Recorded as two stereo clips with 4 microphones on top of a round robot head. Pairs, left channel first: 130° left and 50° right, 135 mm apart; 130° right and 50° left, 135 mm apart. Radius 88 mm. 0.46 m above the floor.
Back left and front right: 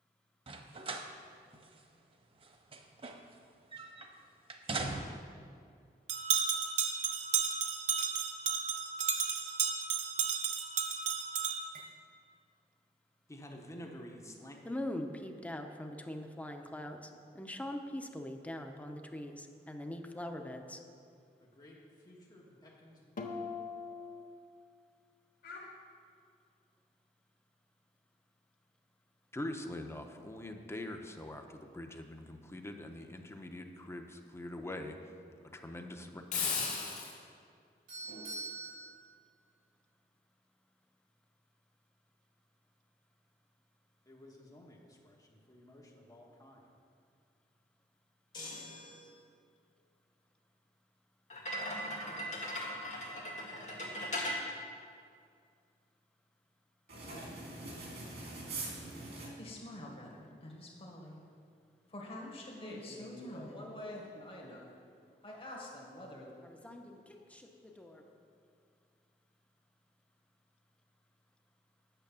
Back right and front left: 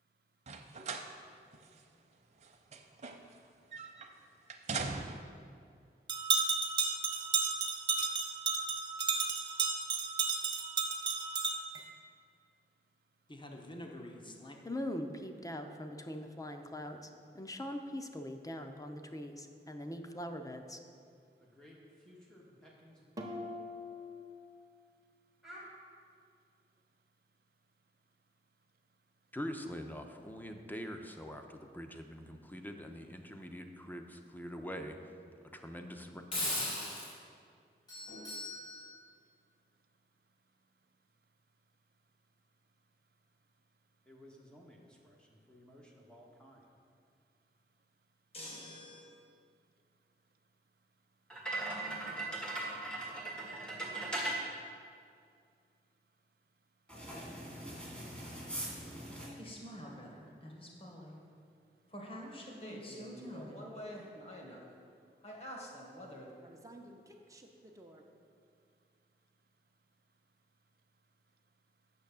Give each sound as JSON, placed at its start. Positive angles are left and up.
{"t": 0.5, "sound": "a dog barking", "azimuth_deg": 5, "distance_m": 0.7}
{"t": 6.1, "sound": "a bell", "azimuth_deg": -10, "distance_m": 0.7}
{"t": 11.8, "sound": "cutlery clinking", "azimuth_deg": -20, "distance_m": 1.9}
{"t": 13.3, "sound": "a man speaking", "azimuth_deg": -170, "distance_m": 1.1}
{"t": 14.7, "sound": "a woman speaking", "azimuth_deg": -160, "distance_m": 0.7}
{"t": 21.4, "sound": "a man speaking", "azimuth_deg": 145, "distance_m": 1.5}
{"t": 23.2, "sound": "a guitar", "azimuth_deg": 115, "distance_m": 1.1}
{"t": 25.4, "sound": "a child speaking", "azimuth_deg": 135, "distance_m": 1.7}
{"t": 29.3, "sound": "a man speaking", "azimuth_deg": 170, "distance_m": 0.7}
{"t": 36.3, "sound": "a hiss", "azimuth_deg": 175, "distance_m": 2.5}
{"t": 37.9, "sound": "a doorbell", "azimuth_deg": -70, "distance_m": 4.5}
{"t": 44.0, "sound": "a man speaking", "azimuth_deg": 150, "distance_m": 1.3}
{"t": 48.3, "sound": "a chime", "azimuth_deg": -175, "distance_m": 2.5}
{"t": 51.3, "sound": "a rattle", "azimuth_deg": 145, "distance_m": 1.9}
{"t": 56.9, "sound": "writing", "azimuth_deg": -50, "distance_m": 2.5}
{"t": 59.4, "sound": "a woman speaking", "azimuth_deg": 180, "distance_m": 2.0}
{"t": 62.6, "sound": "a man speaking", "azimuth_deg": -175, "distance_m": 2.0}
{"t": 66.4, "sound": "a woman speaking", "azimuth_deg": 65, "distance_m": 0.9}